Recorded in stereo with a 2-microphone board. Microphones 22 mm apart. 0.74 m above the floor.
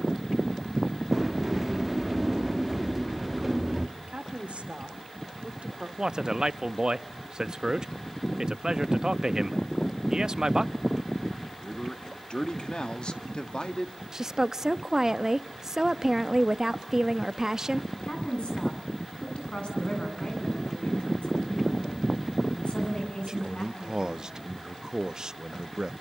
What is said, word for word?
Catherine stopped. What a delightful boy, said Scrooge. It's a pleasure to talk to him. Yes, my buck? River, dirty canals, divided. She spoke so quietly, so apparently without feeling or passion. Catherine stopped, looked across the river, right over the suddenly gazing back. Paused in her course when her breath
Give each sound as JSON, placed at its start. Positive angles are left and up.
{"t": 1.1, "sound": "a sliding door", "side_deg": -10, "distance_m": 1.2}
{"t": 4.0, "sound": "a woman speaking", "side_deg": -70, "distance_m": 2.5}
{"t": 6.0, "sound": "a man speaking", "side_deg": -30, "distance_m": 0.5}
{"t": 11.5, "sound": "a man speaking", "side_deg": 55, "distance_m": 1.7}
{"t": 14.1, "sound": "a woman speaking", "side_deg": -25, "distance_m": 0.6}
{"t": 17.9, "sound": "a woman speaking", "side_deg": 50, "distance_m": 8.5}
{"t": 23.3, "sound": "a man speaking", "side_deg": -30, "distance_m": 0.5}